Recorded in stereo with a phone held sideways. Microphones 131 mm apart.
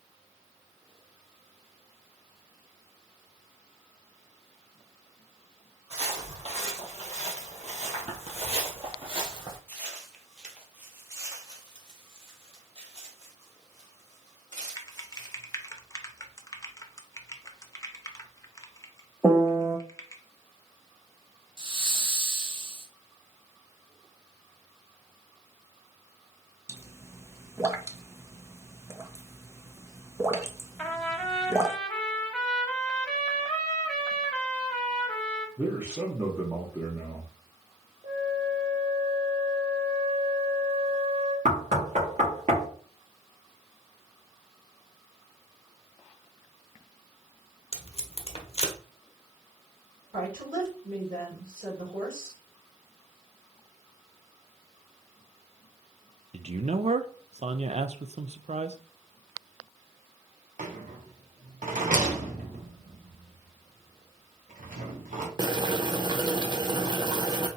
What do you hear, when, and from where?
5.9 s footsteps: 50° right (ahead or behind), 3 m; by 9.6 s 35° right (ahead or behind), 1.9 m
9.7 s footsteps: 15° left (ahead or behind), 1.6 m; by 15.7 s 70° right (ahead or behind), 3.5 m
14.8 s typing on a keyboard: 25° left (ahead or behind), 0.6 m
19.2 s a piano: 20° right (ahead or behind), 1.3 m
21.6 s a hiss: 40° right (ahead or behind), 0.9 m
26.7 s a pop: 20° right (ahead or behind), 0.7 m
30.8 s a trumpet: 10° left (ahead or behind), 1.1 m
35.6 s a man speaking: 15° right (ahead or behind), 1.1 m
38.0 s a flute: 50° right (ahead or behind), 1.4 m
41.5 s knocking: 65° right (ahead or behind), 2.5 m
47.7 s tape being pulled: 50° left (ahead or behind), 1.1 m
50.1 s a woman speaking: 85° right, 3 m
56.3 s a man speaking: 55° right (ahead or behind), 0.5 m
60.6 s a rattle: 80° right, 1.2 m
65.4 s boiling: 30° right (ahead or behind), 0.7 m